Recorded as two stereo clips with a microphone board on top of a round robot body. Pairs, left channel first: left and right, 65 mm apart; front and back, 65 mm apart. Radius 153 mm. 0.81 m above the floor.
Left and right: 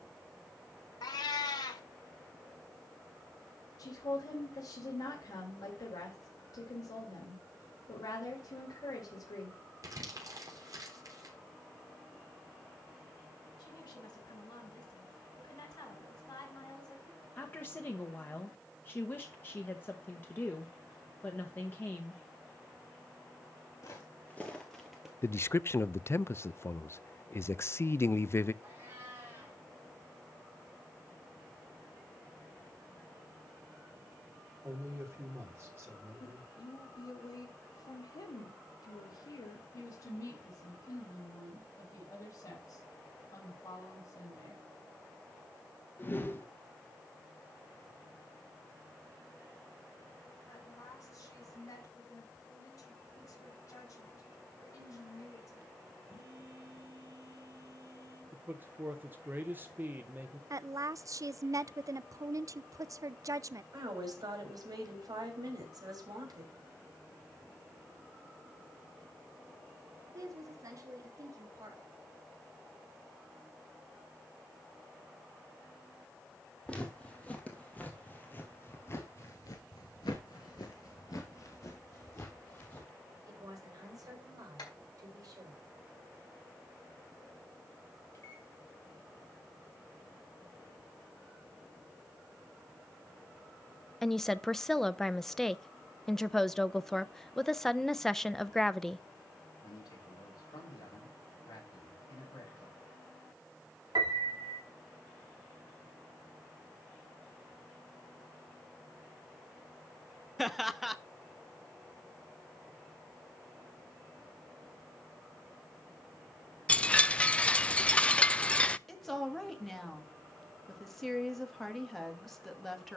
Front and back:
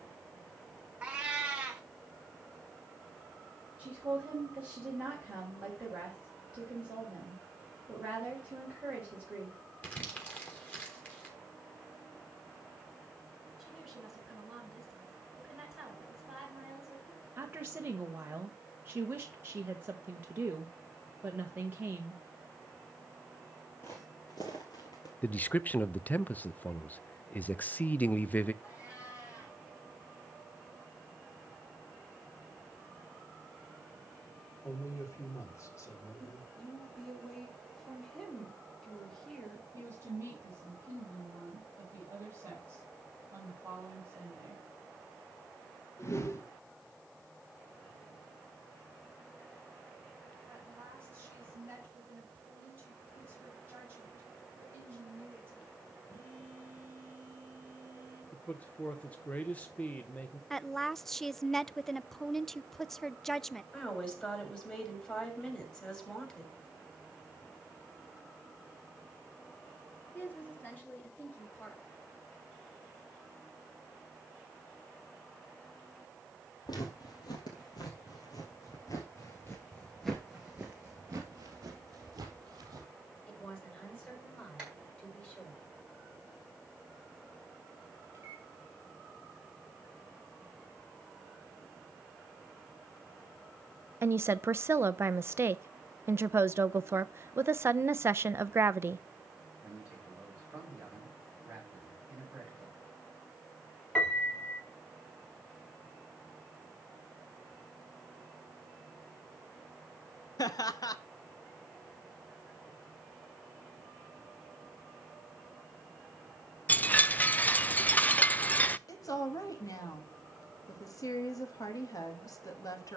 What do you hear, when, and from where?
1.0 s a cat meowing: 110° left, 0.6 m
3.8 s a woman speaking: 115° left, 3 m
9.8 s crumpling: 65° right, 3.5 m
13.6 s a woman speaking: 95° left, 6 m
17.4 s a woman speaking: 135° left, 1.2 m
23.8 s footsteps: 65° left, 0.9 m; by 25.1 s 10° right, 1.1 m
25.2 s a man speaking: 55° left, 0.5 m
28.6 s a cat meowing: 40° right, 5 m
34.6 s a man speaking: 35° right, 3 m
36.2 s a woman speaking: 85° left, 3 m
39.7 s a woman speaking: 130° left, 5 m
46.0 s a whoosh: 35° left, 1.9 m
50.5 s a woman speaking: 125° left, 5.5 m
56.1 s a phone buzzing: 50° right, 4.5 m
58.3 s a man speaking: 50° right, 1.1 m
60.5 s a woman speaking: 85° right, 0.5 m
63.7 s a woman speaking: 70° right, 4 m
70.1 s a woman speaking: 60° right, 3 m
76.7 s footsteps: 15° left, 2.5 m; by 82.9 s 155° left, 2 m
83.3 s a woman speaking: 65° right, 4.5 m
84.6 s a clap: 105° left, 5.5 m
88.1 s a microwave: 125° left, 3.5 m
94.0 s a woman speaking: 170° left, 0.6 m
99.6 s a man speaking: 105° left, 5 m
104.0 s a piano: 75° right, 2 m
110.4 s laughter: 5° right, 0.9 m
116.7 s a chime: 35° left, 0.5 m
118.9 s a woman speaking: 5° left, 2 m